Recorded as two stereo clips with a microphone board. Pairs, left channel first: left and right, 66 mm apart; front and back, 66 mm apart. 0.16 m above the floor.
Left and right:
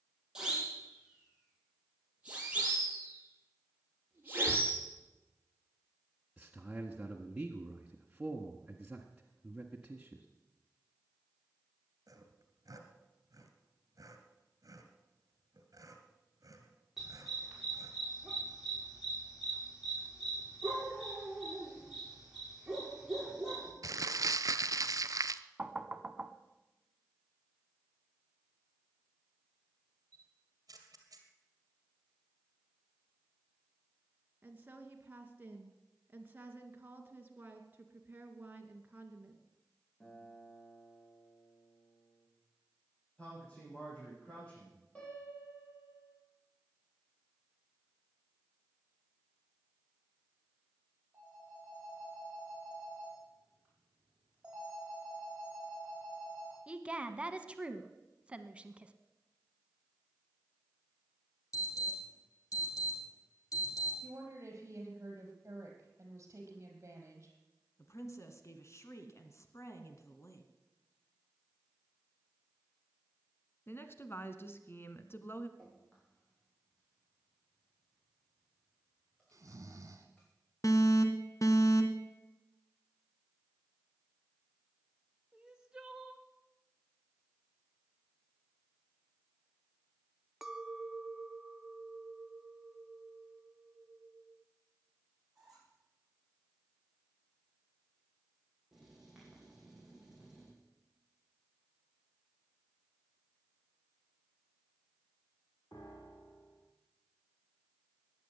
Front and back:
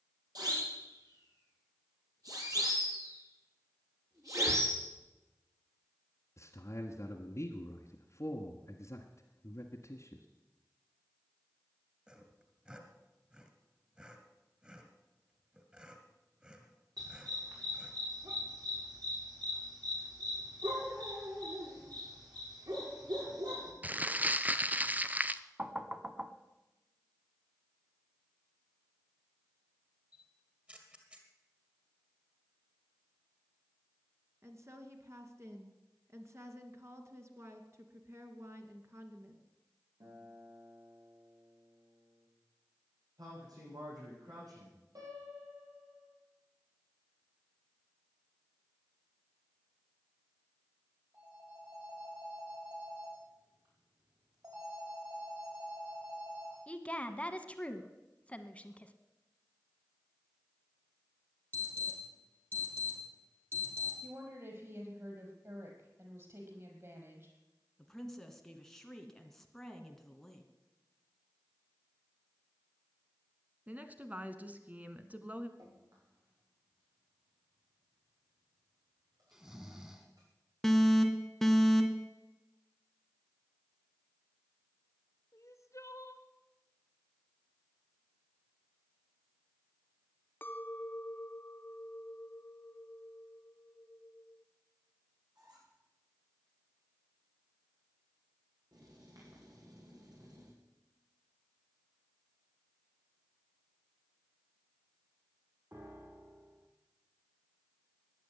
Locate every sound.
0.3 s a siren: 165° right, 5 m; by 4.8 s 145° right, 3.5 m
6.4 s a man speaking: 15° right, 1.5 m
12.1 s sawing: 105° right, 2.5 m
17.0 s a dog barking: 170° right, 9.5 m
23.8 s crumpling: 115° right, 0.6 m
25.6 s knocking: 135° right, 1.0 m
30.1 s a camera shutter: 110° right, 2 m
34.4 s a woman speaking: 145° right, 2 m
40.0 s a guitar: 170° left, 8.5 m
43.2 s a man speaking: 165° left, 9.5 m
45.0 s a piano: 165° left, 7 m
51.1 s a phone ringing: 165° right, 9 m
56.7 s a woman speaking: 40° right, 1.2 m
61.5 s an alarm: 55° left, 4.5 m
64.0 s a woman speaking: 135° right, 5 m
67.8 s a woman speaking: 80° left, 2.0 m
73.7 s a woman speaking: 125° left, 1.4 m
75.6 s dripping: 160° left, 6.5 m
79.3 s snoring: 100° right, 2.5 m
80.6 s an alarm: 80° left, 1.1 m
85.3 s crying: 15° right, 1.4 m
90.4 s a clink: 10° right, 0.8 m
95.3 s a squeak: straight behind, 9.5 m
98.7 s writing: 175° right, 7 m
105.7 s a piano: 125° left, 2.5 m